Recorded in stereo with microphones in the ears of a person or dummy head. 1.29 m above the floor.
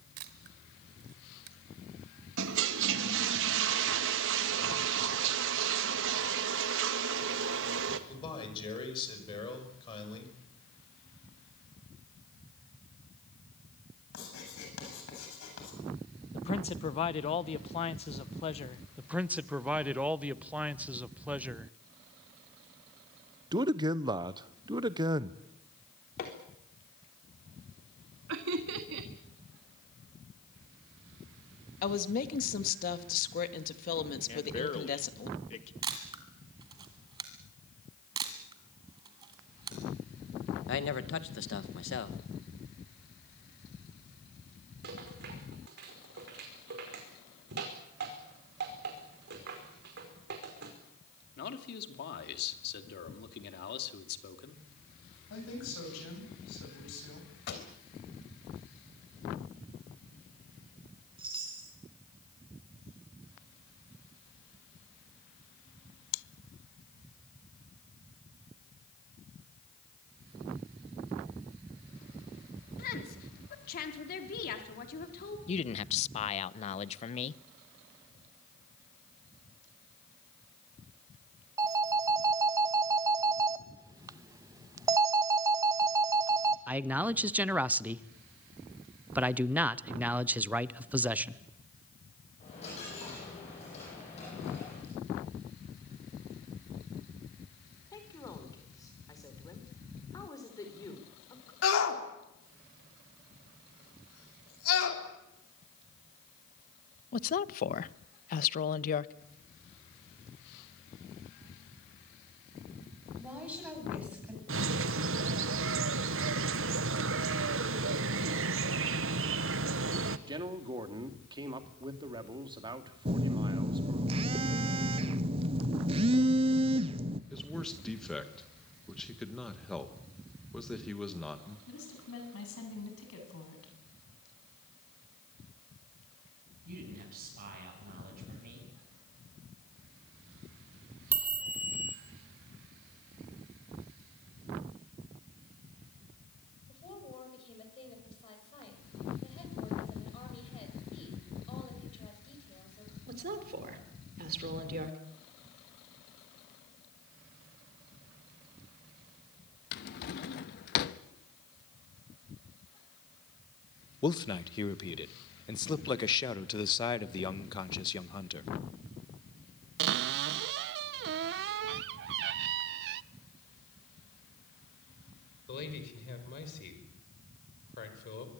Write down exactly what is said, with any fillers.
Goodbye, Jerry, said Beryl kindly. The prince had provided all the appliances of pleasure. The prince had provided all the appliances of pleasure. Do it again, lad. Do it again. I was making some stuff to squirt into filaments and for the barely. incandescent lamp. I never touched the stuff myself. Not if he is wise, said Durham, looking at Alice, who had spoken. I think so, Jim, said Lucille. Prince, what chance would there be after what you have told me? You didn't have to spy out knowledge from me. I acknowledge his generosity, but I do not acknowledge his right of possession. Take your own case, I said to him. How is it that you... Oh! Oh! What's that for? asked Roland York. Why should I risk an... General Gordon came up with the rebels about forty miles from His worst defect, which he could not help, was that he was not... It must have meant my sending the ticket for it. You didn't have to spy out knowledge from me. Before war became a thing of precise science, the headquarters of an army head seized all the picturesque details of... What's that for? asked Roland York. Wolf Knight, he repeated, and slipped like a shadow to the side of the unconscious young hunter. The lady can have my seat, cried Philip,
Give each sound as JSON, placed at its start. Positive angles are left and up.
{"t": 0.2, "sound": "a camera shutter", "side_deg": -50, "distance_m": 1.5}
{"t": 2.4, "sound": "a toilet flushing", "side_deg": -70, "distance_m": 1.8}
{"t": 8.1, "sound": "a man speaking", "side_deg": 30, "distance_m": 5.5}
{"t": 14.1, "sound": "writing", "side_deg": 85, "distance_m": 8.0}
{"t": 16.3, "sound": "a man speaking", "side_deg": 35, "distance_m": 1.0}
{"t": 19.0, "sound": "a man speaking", "side_deg": -10, "distance_m": 0.7}
{"t": 23.5, "sound": "a man speaking", "side_deg": -20, "distance_m": 0.7}
{"t": 26.2, "sound": "hammering", "side_deg": 55, "distance_m": 4.0}
{"t": 28.3, "sound": "laughter", "side_deg": -70, "distance_m": 1.8}
{"t": 31.8, "sound": "a woman speaking", "side_deg": 50, "distance_m": 1.8}
{"t": 34.3, "sound": "a man speaking", "side_deg": 35, "distance_m": 1.8}
{"t": 35.8, "sound": "a camera shutter", "side_deg": -20, "distance_m": 1.8}
{"t": 40.7, "sound": "a man speaking", "side_deg": 65, "distance_m": 1.7}
{"t": 44.8, "sound": "a rattle", "side_deg": -55, "distance_m": 5.0}
{"t": 51.4, "sound": "a man speaking", "side_deg": 55, "distance_m": 2.5}
{"t": 55.3, "sound": "a woman speaking", "side_deg": 80, "distance_m": 9.5}
{"t": 57.5, "sound": "a pop", "side_deg": 65, "distance_m": 3.5}
{"t": 61.2, "sound": "a chime", "side_deg": -25, "distance_m": 3.5}
{"t": 66.1, "sound": "chewing", "side_deg": 70, "distance_m": 0.5}
{"t": 72.8, "sound": "a woman speaking", "side_deg": 50, "distance_m": 3.5}
{"t": 75.5, "sound": "a man speaking", "side_deg": 35, "distance_m": 0.7}
{"t": 81.6, "sound": "a phone ringing", "side_deg": -20, "distance_m": 0.8}
{"t": 86.7, "sound": "a man speaking", "side_deg": -5, "distance_m": 0.6}
{"t": 92.4, "sound": "a dropped coin", "side_deg": 40, "distance_m": 9.0}
{"t": 97.9, "sound": "a woman speaking", "side_deg": 20, "distance_m": 4.5}
{"t": 101.6, "sound": "a shout", "side_deg": 85, "distance_m": 3.0}
{"t": 107.1, "sound": "a woman speaking", "side_deg": 50, "distance_m": 0.9}
{"t": 113.2, "sound": "a woman speaking", "side_deg": -10, "distance_m": 10.0}
{"t": 114.5, "sound": "a bird", "side_deg": -65, "distance_m": 1.1}
{"t": 120.3, "sound": "a man speaking", "side_deg": -25, "distance_m": 2.0}
{"t": 123.0, "sound": "a phone buzzing", "side_deg": -30, "distance_m": 0.8}
{"t": 127.3, "sound": "a man speaking", "side_deg": 5, "distance_m": 1.7}
{"t": 131.7, "sound": "a woman speaking", "side_deg": 75, "distance_m": 9.0}
{"t": 136.7, "sound": "a man speaking", "side_deg": -50, "distance_m": 7.5}
{"t": 141.1, "sound": "a chime", "side_deg": -10, "distance_m": 1.9}
{"t": 146.7, "sound": "a woman speaking", "side_deg": 35, "distance_m": 7.5}
{"t": 153.1, "sound": "a woman speaking", "side_deg": -50, "distance_m": 4.0}
{"t": 159.7, "sound": "a drawer", "side_deg": 50, "distance_m": 0.8}
{"t": 164.0, "sound": "a man speaking", "side_deg": 25, "distance_m": 0.9}
{"t": 169.8, "sound": "a cupboard door", "side_deg": -65, "distance_m": 0.6}
{"t": 175.5, "sound": "a man speaking", "side_deg": 55, "distance_m": 4.0}